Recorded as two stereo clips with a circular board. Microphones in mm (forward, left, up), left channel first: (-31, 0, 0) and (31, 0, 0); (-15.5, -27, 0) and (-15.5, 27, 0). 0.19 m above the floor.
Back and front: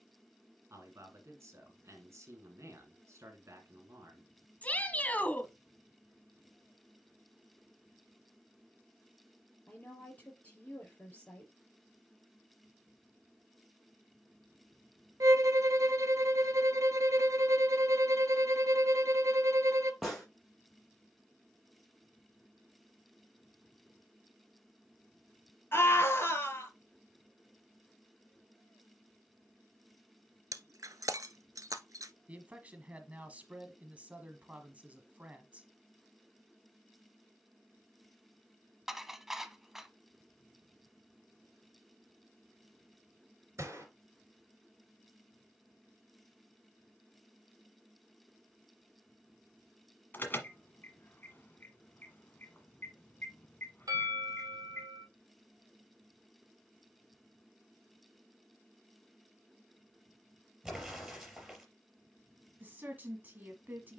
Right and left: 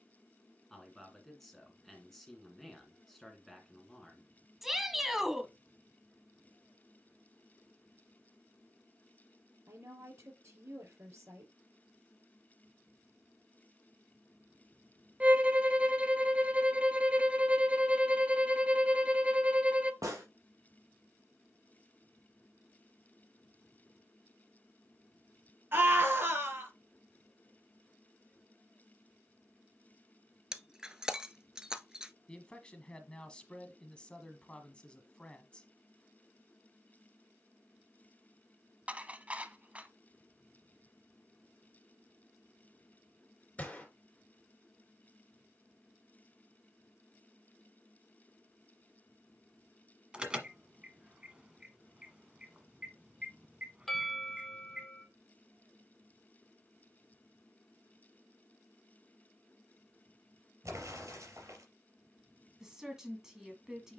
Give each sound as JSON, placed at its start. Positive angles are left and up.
{"t": 0.7, "sound": "a man speaking", "azimuth_deg": -10, "distance_m": 2.5}
{"t": 4.6, "sound": "a shout", "azimuth_deg": 170, "distance_m": 1.1}
{"t": 9.7, "sound": "a woman speaking", "azimuth_deg": 120, "distance_m": 4.5}
{"t": 15.2, "sound": "a violin", "azimuth_deg": 25, "distance_m": 0.6}
{"t": 20.0, "sound": "a gunshot", "azimuth_deg": 95, "distance_m": 3.5}
{"t": 25.7, "sound": "a scream", "azimuth_deg": 135, "distance_m": 3.0}
{"t": 30.5, "sound": "breaking glass", "azimuth_deg": 15, "distance_m": 0.6}
{"t": 32.3, "sound": "a man speaking", "azimuth_deg": -40, "distance_m": 1.2}
{"t": 38.9, "sound": "dishes clattering", "azimuth_deg": 80, "distance_m": 0.7}
{"t": 43.6, "sound": "a gunshot", "azimuth_deg": -30, "distance_m": 3.5}
{"t": 50.1, "sound": "an alarm", "azimuth_deg": 150, "distance_m": 1.5}
{"t": 53.9, "sound": "a bell", "azimuth_deg": -5, "distance_m": 2.5}
{"t": 60.6, "sound": "an explosion", "azimuth_deg": 85, "distance_m": 4.0}
{"t": 62.6, "sound": "a woman speaking", "azimuth_deg": 20, "distance_m": 1.7}